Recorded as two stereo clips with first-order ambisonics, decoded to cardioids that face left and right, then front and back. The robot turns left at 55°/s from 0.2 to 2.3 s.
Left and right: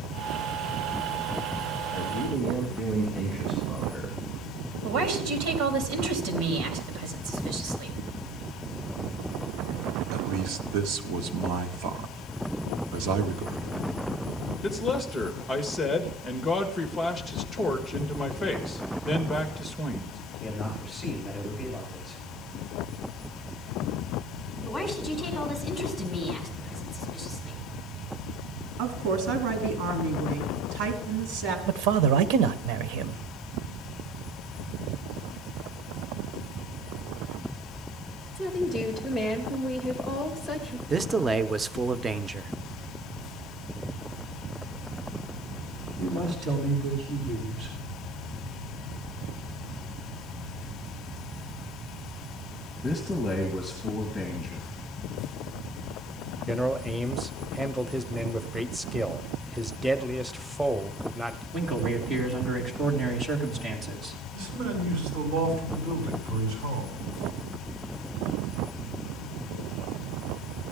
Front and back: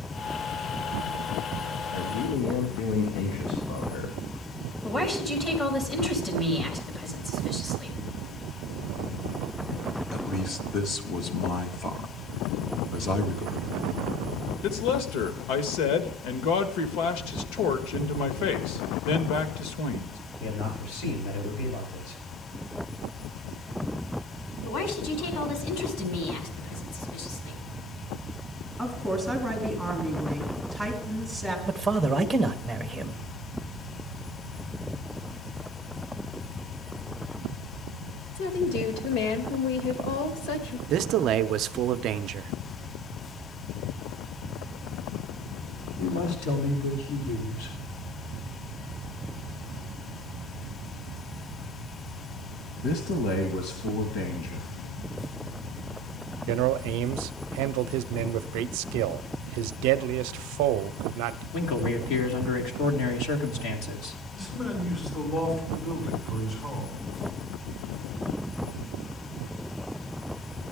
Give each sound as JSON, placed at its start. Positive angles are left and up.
{"t": 1.9, "sound": "a man speaking", "azimuth_deg": 10, "distance_m": 2.5}
{"t": 4.8, "sound": "a woman speaking", "azimuth_deg": -70, "distance_m": 3.5}
{"t": 10.1, "sound": "a man speaking", "azimuth_deg": -55, "distance_m": 1.6}
{"t": 14.6, "sound": "a man speaking", "azimuth_deg": 10, "distance_m": 1.6}
{"t": 20.4, "sound": "a man speaking", "azimuth_deg": 15, "distance_m": 6.5}
{"t": 24.6, "sound": "a woman speaking", "azimuth_deg": 10, "distance_m": 4.5}
{"t": 28.8, "sound": "a woman speaking", "azimuth_deg": -80, "distance_m": 2.5}
{"t": 31.7, "sound": "a man speaking", "azimuth_deg": -100, "distance_m": 0.9}
{"t": 38.4, "sound": "a woman speaking", "azimuth_deg": 5, "distance_m": 2.0}
{"t": 40.9, "sound": "a man speaking", "azimuth_deg": -160, "distance_m": 0.5}
{"t": 46.0, "sound": "a man speaking", "azimuth_deg": -20, "distance_m": 3.0}
{"t": 52.8, "sound": "a man speaking", "azimuth_deg": 20, "distance_m": 1.8}
{"t": 56.5, "sound": "a man speaking", "azimuth_deg": 180, "distance_m": 0.6}
{"t": 61.5, "sound": "a man speaking", "azimuth_deg": -20, "distance_m": 3.0}
{"t": 64.3, "sound": "a man speaking", "azimuth_deg": -65, "distance_m": 6.0}